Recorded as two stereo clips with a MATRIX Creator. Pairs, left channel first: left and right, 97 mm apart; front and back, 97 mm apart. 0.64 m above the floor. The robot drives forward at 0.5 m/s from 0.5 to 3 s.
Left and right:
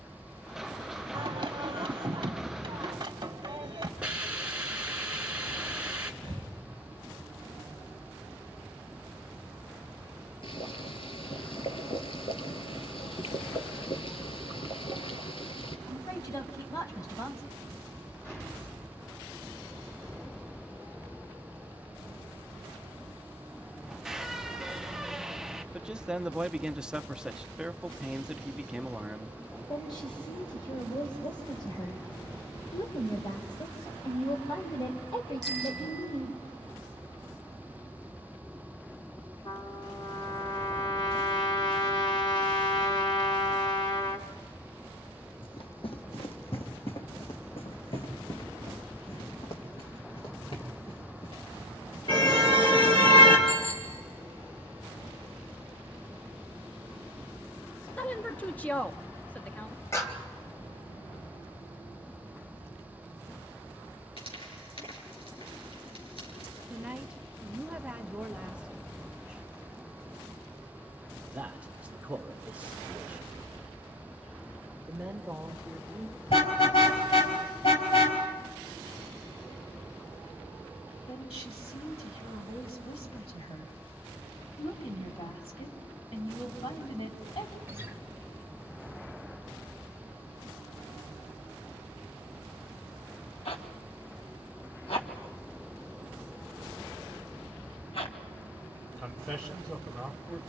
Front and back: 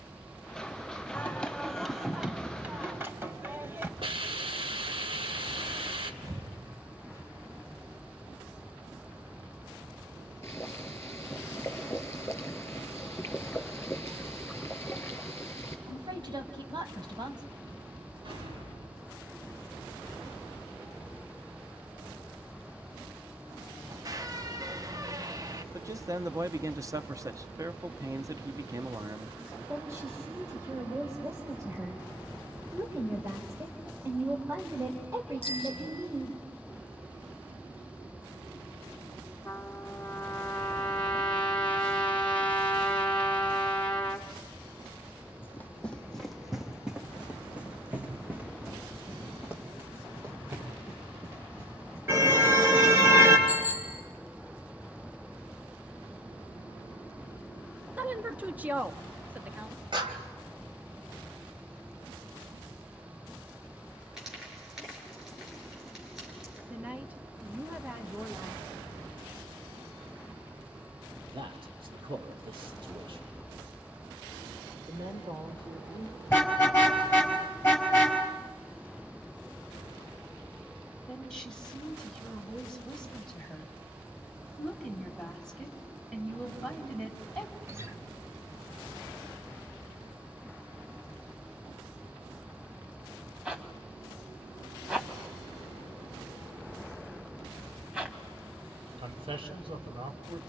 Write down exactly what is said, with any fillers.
You don't keep much, Mister Barnes. But just then the boy began to suffer such fearful pains that he became alarmed. Then she seemed to hear a voice whisper to her, "Look in your basket, and you will find in it everything that you need." Bertuccio, said the Count. Tonight, you have had your last. That is the core of this situation. The men volunteered leaving. Then she seemed to hear a voice whisper to her, "Look in your basket, and you will find in it everything." Confessions of an Awkward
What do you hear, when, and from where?
1.1 s singing: 70° right, 1.3 m; by 3.9 s 115° right, 1.3 m
4.0 s a hiss: 170° right, 1.7 m
6.2 s breathing: 130° left, 3.5 m
10.4 s boiling: 65° left, 4.5 m
15.9 s a woman speaking: 140° left, 3.5 m
18.2 s an explosion: 155° left, 5.5 m
23.8 s a squeak: 175° right, 0.6 m
25.7 s a man speaking: 170° right, 0.6 m
29.7 s a woman speaking: 125° left, 2.5 m
35.4 s a bicycle bell: 175° left, 8 m
39.5 s a trumpet: 70° left, 2 m
45.4 s running footsteps: 65° left, 1.4 m; by 52.0 s 115° left, 7 m
52.1 s a car horn: 115° left, 5.5 m
53.5 s a bicycle bell: 105° left, 3 m
58.0 s a woman speaking: 135° left, 0.7 m
59.9 s a clap: 150° left, 2.5 m
64.2 s frying: 95° left, 8.5 m
66.7 s a woman speaking: 150° right, 1.0 m
71.3 s a man speaking: 165° right, 1.6 m
74.9 s a woman speaking: 165° right, 1.8 m
76.3 s a car horn: 75° left, 4.5 m
81.1 s a woman speaking: 85° left, 3 m
87.7 s a guitar: 140° right, 1.0 m
93.5 s a zipper: 100° left, 2 m
99.0 s a man speaking: 170° left, 3.5 m